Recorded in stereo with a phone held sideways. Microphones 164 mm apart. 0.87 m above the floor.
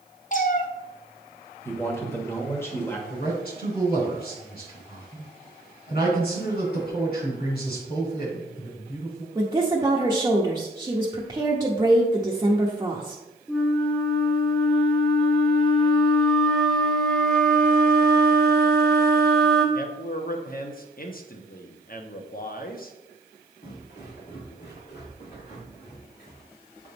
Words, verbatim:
He wanted the knowledge he lacked the right to the letters, said Mister Popham, and I consider that the poetry brings us both in in a beautiful... With this about her shoulders, she was prepared to brave the December frost. Kepler repents instantly and replies,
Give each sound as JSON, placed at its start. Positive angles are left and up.
{"t": 0.3, "sound": "a cat meowing", "side_deg": 50, "distance_m": 0.7}
{"t": 1.6, "sound": "a man speaking", "side_deg": 15, "distance_m": 1.4}
{"t": 3.1, "sound": "a man speaking", "side_deg": 65, "distance_m": 3.5}
{"t": 9.3, "sound": "a woman speaking", "side_deg": -20, "distance_m": 0.8}
{"t": 13.5, "sound": "a flute", "side_deg": 5, "distance_m": 1.6}
{"t": 19.8, "sound": "a man speaking", "side_deg": 55, "distance_m": 0.9}
{"t": 23.6, "sound": "footsteps", "side_deg": 55, "distance_m": 3.0}